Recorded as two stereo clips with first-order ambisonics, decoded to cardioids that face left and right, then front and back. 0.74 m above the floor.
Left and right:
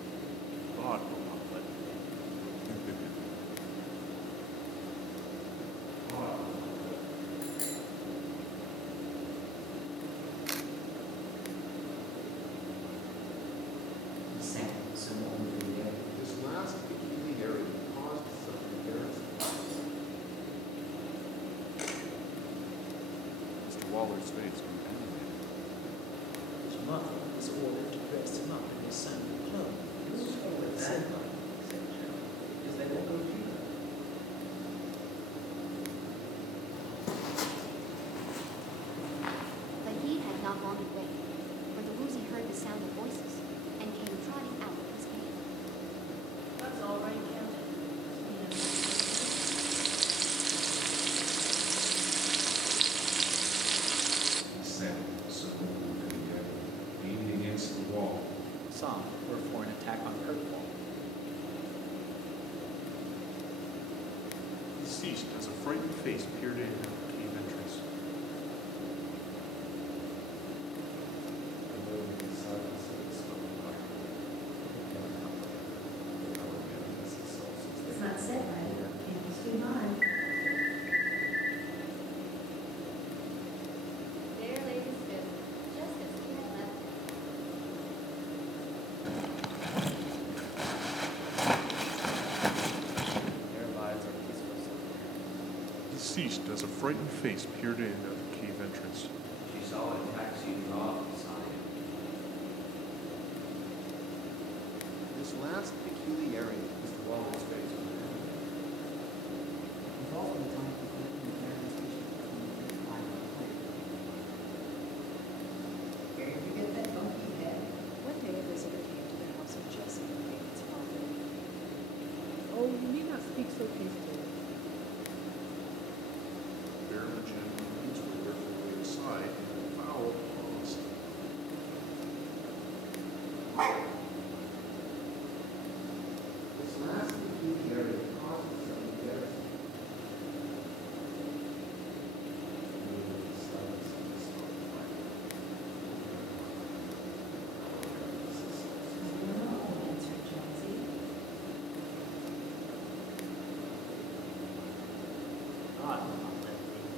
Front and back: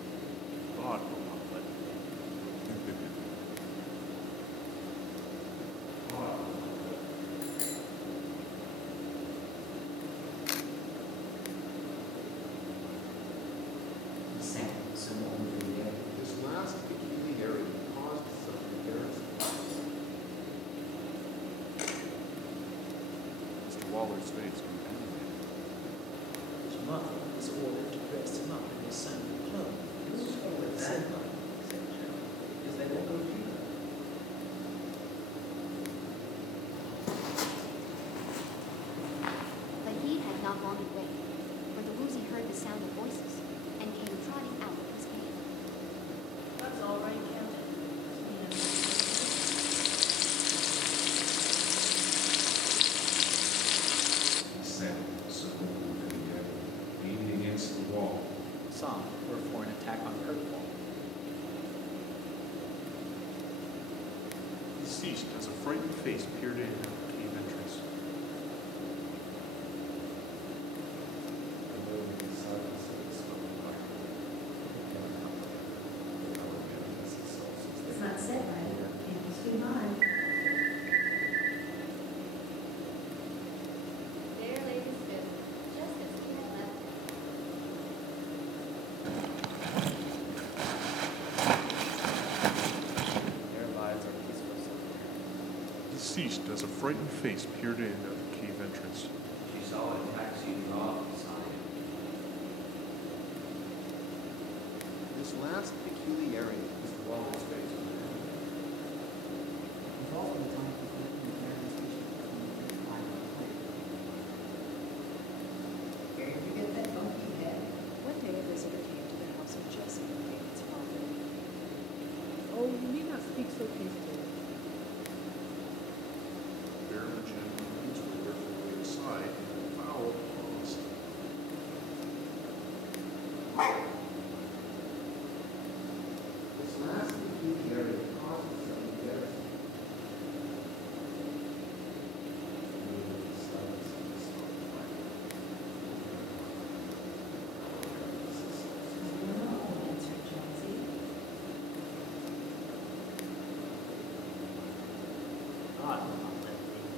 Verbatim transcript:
God Muhammad. God Muhammad. This last peculiarity caused some embarrassment. Mister Waller's face grew animated. His mother was ordered to dress him up in his Sunday clothes. Who's ordered that? said Joe. Because they won't go to you. But he had not long to wait, for the Woozy heard the sound of voices and came trotting out of his cave. That's all right, Captain. He sat so together, leaning against the wall. Some were for an attack on Kirkwall. He ceased as a frightened face peered in at the cave entrance. It's not said right. Can't be too high. There lay his bib, just as he had left it. There lies our peaceful soldier. He ceased as a frightened face peered in at the cave entrance. She saw a taxi off beside him. This last peculiarity, Mister Waller's face. Oh, you need not speak so peacefully. Baron and Jim moved to the way aside and foul paused. This last peculiarity causes some embarrassment. God will not let me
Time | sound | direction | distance
0.8 | a man speaking | 85° right | 1.1 m
2.7 | laughter | 30° left | 1.6 m
6.1 | a man speaking | 70° right | 5.5 m
7.4 | a bicycle bell | 25° left | 6 m
10.5 | a camera shutter | 10° right | 0.6 m
14.3 | a man speaking | 60° right | 8 m
16.1 | a man speaking | 30° left | 2.5 m
19.4 | breaking glass | 15° right | 8 m
21.8 | a camera shutter | 15° left | 2.5 m
23.6 | a man speaking | 105° left | 0.8 m
26.6 | a woman speaking | 100° left | 3 m
30.0 | a man speaking | 55° right | 7.5 m
36.7 | footsteps | 55° left | 1.6 m
39.9 | a woman speaking | 35° right | 1.2 m
46.6 | a woman speaking | 10° right | 4.5 m
48.5 | frying | 25° right | 0.5 m
54.5 | a man speaking | 40° right | 8.5 m
58.7 | a man speaking | 100° right | 1.3 m
64.8 | a man speaking | 50° left | 1.8 m
71.7 | a man speaking | 175° left | 4 m
77.9 | a woman speaking | 35° right | 7 m
80.0 | an alarm | straight behind | 2.5 m
84.3 | a woman speaking | 160° right | 3.5 m
89.0 | a zipper | straight behind | 0.7 m
93.5 | a man speaking | 5° left | 1.5 m
95.9 | a man speaking | 125° right | 0.6 m
99.5 | a man speaking | straight behind | 3.5 m
105.1 | a man speaking | 30° right | 1.0 m
106.8 | a man speaking | 80° right | 3.5 m
109.9 | a man speaking | 165° right | 5 m
116.1 | a man speaking | 35° right | 6 m
118.0 | a woman speaking | 20° left | 1.5 m
122.5 | a woman speaking | 105° right | 0.5 m
126.9 | a man speaking | 130° right | 2 m
133.5 | a dog barking | 40° right | 1.5 m
136.5 | a man speaking | 45° right | 8.5 m
142.7 | a man speaking | 55° right | 8.5 m
149.0 | a woman speaking | 45° right | 7.5 m
155.8 | a man speaking | 25° right | 3 m